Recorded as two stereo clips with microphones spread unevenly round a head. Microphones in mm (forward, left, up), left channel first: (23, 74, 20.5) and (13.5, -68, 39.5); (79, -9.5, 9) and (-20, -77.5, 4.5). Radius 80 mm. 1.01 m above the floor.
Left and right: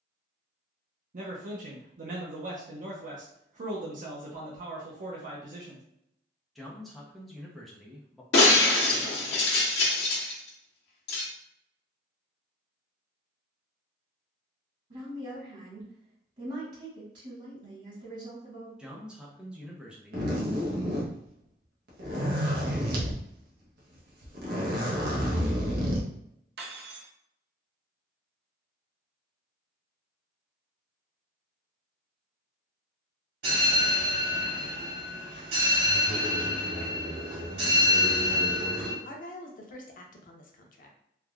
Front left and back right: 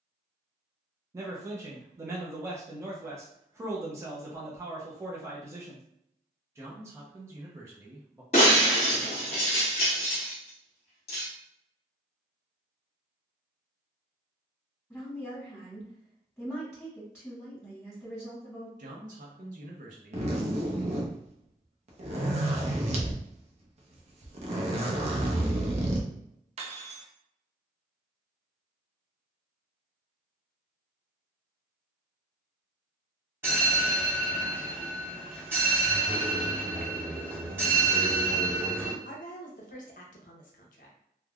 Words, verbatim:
Never flinching, the men of the West and Northwest hurled themselves upon the powerful fortified position. Johns Hopkins University. But on the other hand, they might take it too lightly as the result of a Johns Hopkins University. Argyle was the first to act upon this contract.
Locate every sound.
1.1 s a man speaking: 90° right, 0.7 m
6.5 s a man speaking: 165° left, 0.7 m
8.3 s breaking glass: 85° left, 0.9 m
14.9 s a woman speaking: 55° right, 1.4 m
18.8 s a man speaking: straight behind, 0.6 m
20.1 s a zipper: 115° right, 0.8 m
26.6 s cutlery clinking: 115° right, 0.7 m
33.4 s a bell: 75° right, 1.8 m
39.0 s a woman speaking: 65° left, 0.7 m